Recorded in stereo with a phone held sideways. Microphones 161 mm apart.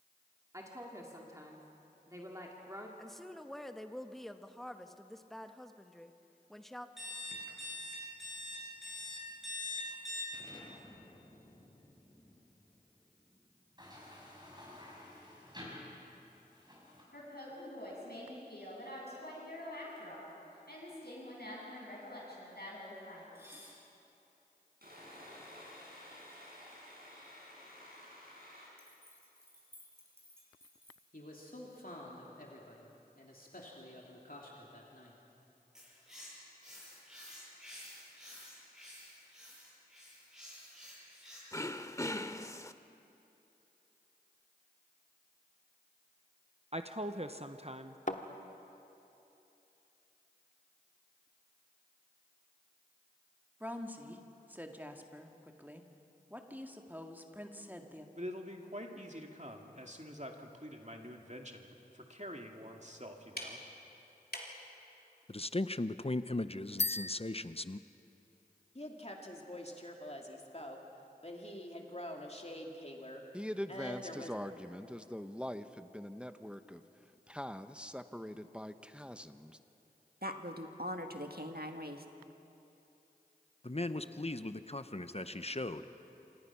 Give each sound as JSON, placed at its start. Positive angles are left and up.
{"t": 0.5, "sound": "a woman speaking", "side_deg": -20, "distance_m": 2.0}
{"t": 3.0, "sound": "a woman speaking", "side_deg": 0, "distance_m": 1.1}
{"t": 7.0, "sound": "an alarm clock", "side_deg": 0, "distance_m": 7.0}
{"t": 10.3, "sound": "an explosion", "side_deg": 30, "distance_m": 4.0}
{"t": 13.8, "sound": "a sliding door", "side_deg": -25, "distance_m": 6.0}
{"t": 17.1, "sound": "a woman speaking", "side_deg": 80, "distance_m": 8.0}
{"t": 23.4, "sound": "dishes clattering", "side_deg": -15, "distance_m": 9.0}
{"t": 24.8, "sound": "sawing", "side_deg": -70, "distance_m": 7.5}
{"t": 28.8, "sound": "keys jangling", "side_deg": -15, "distance_m": 6.5}
{"t": 31.1, "sound": "a man speaking", "side_deg": 65, "distance_m": 3.0}
{"t": 35.8, "sound": "a bird", "side_deg": -5, "distance_m": 8.0}
{"t": 41.5, "sound": "throat clearing", "side_deg": 20, "distance_m": 0.7}
{"t": 46.7, "sound": "a woman speaking", "side_deg": -40, "distance_m": 0.8}
{"t": 48.1, "sound": "a thud", "side_deg": 55, "distance_m": 1.3}
{"t": 53.6, "sound": "a woman speaking", "side_deg": -10, "distance_m": 1.7}
{"t": 58.1, "sound": "a man speaking", "side_deg": -45, "distance_m": 2.0}
{"t": 63.4, "sound": "ticking", "side_deg": 75, "distance_m": 3.0}
{"t": 65.3, "sound": "a man speaking", "side_deg": 40, "distance_m": 0.6}
{"t": 66.8, "sound": "a bell", "side_deg": 45, "distance_m": 0.5}
{"t": 68.8, "sound": "a woman speaking", "side_deg": 40, "distance_m": 2.5}
{"t": 73.3, "sound": "a man speaking", "side_deg": -5, "distance_m": 0.8}
{"t": 80.2, "sound": "a woman speaking", "side_deg": -75, "distance_m": 1.7}
{"t": 83.6, "sound": "a man speaking", "side_deg": 40, "distance_m": 0.8}